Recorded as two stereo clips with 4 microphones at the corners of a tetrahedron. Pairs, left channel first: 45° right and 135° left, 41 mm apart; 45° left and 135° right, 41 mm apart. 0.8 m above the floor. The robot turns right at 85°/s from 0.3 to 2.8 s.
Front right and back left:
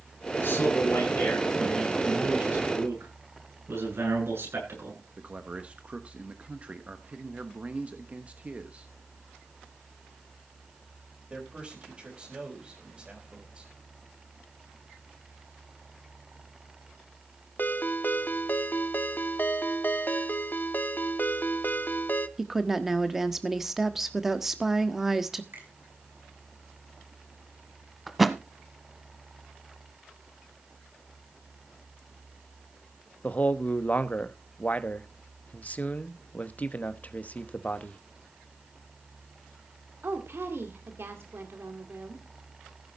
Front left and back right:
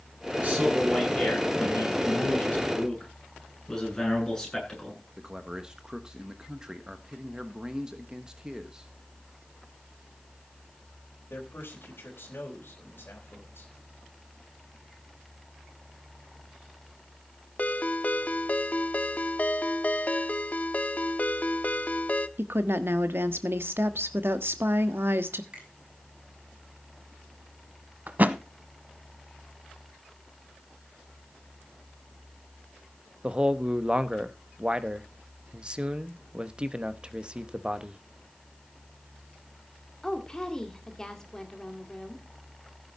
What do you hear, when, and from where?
0.4 s a man speaking: 85° right, 9.5 m; by 5.0 s 125° left, 9.5 m
5.2 s a man speaking: 165° left, 1.2 m
11.3 s a man speaking: 75° left, 4 m
17.6 s a ringtone: 5° right, 0.7 m
22.4 s a woman speaking: 145° right, 1.3 m
25.5 s a finger snap: 165° left, 6 m
28.1 s a thud: 145° right, 0.8 m
33.2 s a man speaking: 80° right, 1.0 m
40.0 s a woman speaking: 120° left, 1.9 m